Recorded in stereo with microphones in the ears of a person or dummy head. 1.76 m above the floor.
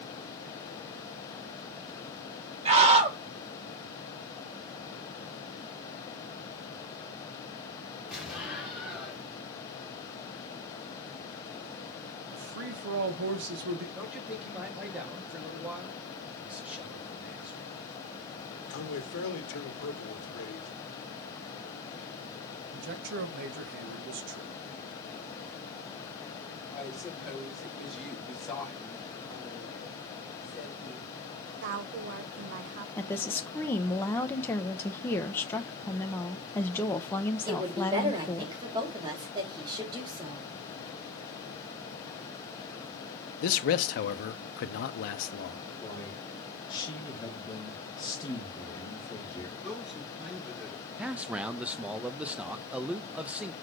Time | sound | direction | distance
2.6 | a scream | 35° right (ahead or behind) | 2 m
8.1 | an explosion | 5° right (ahead or behind) | 3.5 m
12.3 | a woman speaking | 50° right (ahead or behind) | 1.3 m
13.9 | a man speaking | 5° right (ahead or behind) | 3 m
18.7 | a man speaking | 75° left (ahead or behind) | 1.9 m
22.7 | a man speaking | 55° right (ahead or behind) | 1.3 m
26.7 | a woman speaking | 5° right (ahead or behind) | 3.5 m
31.6 | a woman speaking | 55° right (ahead or behind) | 1.1 m
33.0 | a woman speaking | 10° left (ahead or behind) | 1.1 m
37.5 | a woman speaking | 25° right (ahead or behind) | 3.5 m
43.4 | a man speaking | 45° left (ahead or behind) | 0.7 m
45.8 | a man speaking | 25° left (ahead or behind) | 4.5 m
49.6 | a man speaking | centre (ahead or behind) | 4 m
51.0 | a man speaking | 10° right (ahead or behind) | 0.5 m